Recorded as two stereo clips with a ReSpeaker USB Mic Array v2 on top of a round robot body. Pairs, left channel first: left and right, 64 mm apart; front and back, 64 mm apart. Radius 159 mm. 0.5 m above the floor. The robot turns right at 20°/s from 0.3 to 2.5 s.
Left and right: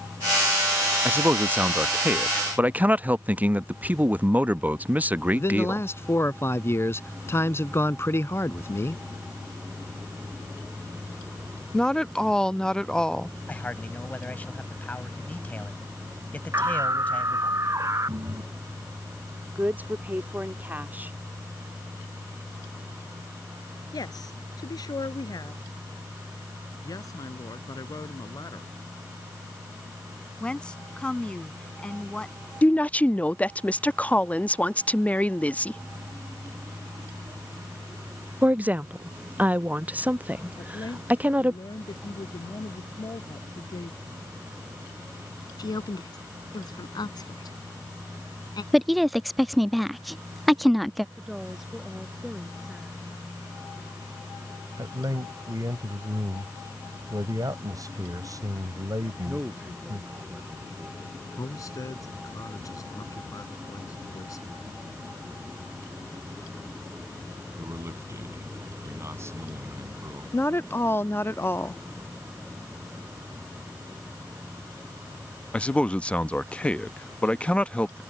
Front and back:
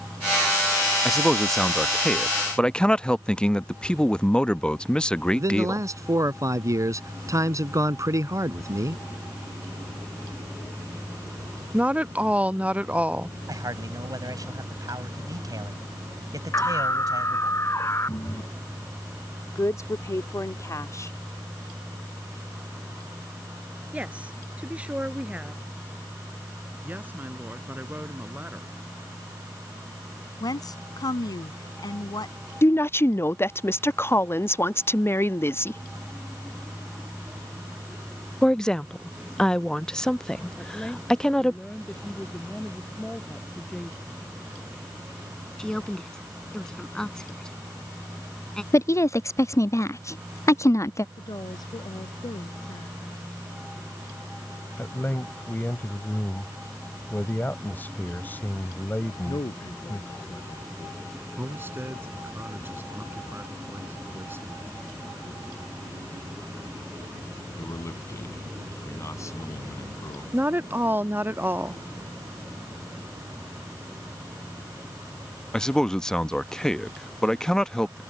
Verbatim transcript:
I suppose it sounds archaic, but I cannot help thinking that the people with motorboats miss a great deal. Within the last four or five years, times have gone pretty hard with me. Not at all, not at all. I hardly know whether I shall have the power to detail it. Yet the tale which I have... Goods were paid for in cash. Yes, to be sure we have. Yes, my lord, but I wrote him a letter. Whence come you, and what? Do not you know that Mister Collins wants to marry Lizzie? For example, I want something. I cannot... He opened it. It was from Oxford. But Edith expects me back. I cannot go. At length we entered a room where the atmosphere seemed laden. No. Homesteads and cottages occupied the place of wasting. They were lifted. We're not seeing them. Not at all, not at all. I suppose it sounds archaic, but I cannot help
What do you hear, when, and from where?
1.1 s a man speaking: 90° right; by 5.9 s 60° right
5.3 s a man speaking: 140° left
11.7 s a woman speaking: 150° left
13.5 s a man speaking: 155° left
16.5 s a scream: 45° right
19.6 s a woman speaking: 30° right
23.9 s a woman speaking: 110° left
26.8 s a woman speaking: 115° left
30.4 s a woman speaking: 10° left
32.6 s a woman speaking: 30° left
38.4 s a woman speaking: 65° right
40.6 s a woman speaking: 75° left
45.6 s a woman speaking: 80° left
48.7 s a woman speaking: straight ahead
51.1 s a woman speaking: 5° right
54.8 s a man speaking: 60° right
59.2 s a man speaking: 25° right
61.4 s a man speaking: 125° left
67.6 s a man speaking: 40° right
70.3 s a woman speaking: 130° left
75.5 s a man speaking: 60° left